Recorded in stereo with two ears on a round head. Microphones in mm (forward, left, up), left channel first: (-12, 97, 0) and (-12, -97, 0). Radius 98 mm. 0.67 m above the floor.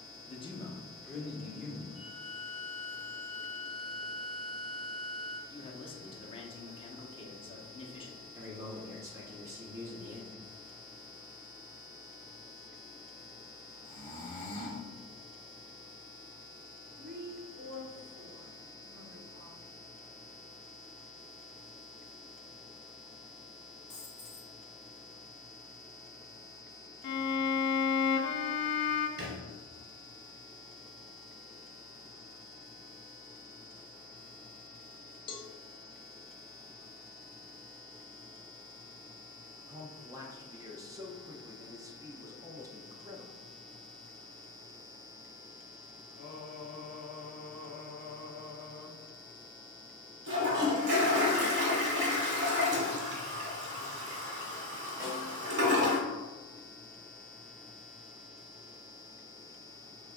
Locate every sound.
0.3 s a man speaking: 30° left (ahead or behind), 0.8 m; by 1.8 s 10° right (ahead or behind), 2.5 m
1.9 s a violin: 5° right (ahead or behind), 1.2 m
5.5 s a man speaking: 25° left (ahead or behind), 0.9 m
8.3 s a man speaking: 15° right (ahead or behind), 1.0 m
13.8 s snoring: 25° left (ahead or behind), 1.4 m
17.0 s a woman speaking: 45° right (ahead or behind), 0.8 m
23.9 s a dropped coin: 5° right (ahead or behind), 1.6 m
27.0 s a violin: 55° left (ahead or behind), 0.7 m
29.2 s a thud: 50° right (ahead or behind), 1.6 m
35.3 s a cowbell: 25° left (ahead or behind), 0.5 m
39.7 s a man speaking: 15° right (ahead or behind), 0.6 m
46.2 s singing: 55° left (ahead or behind), 0.8 m
50.3 s a toilet flushing: 55° right (ahead or behind), 1.2 m
55.0 s a snare drum: 20° right (ahead or behind), 2 m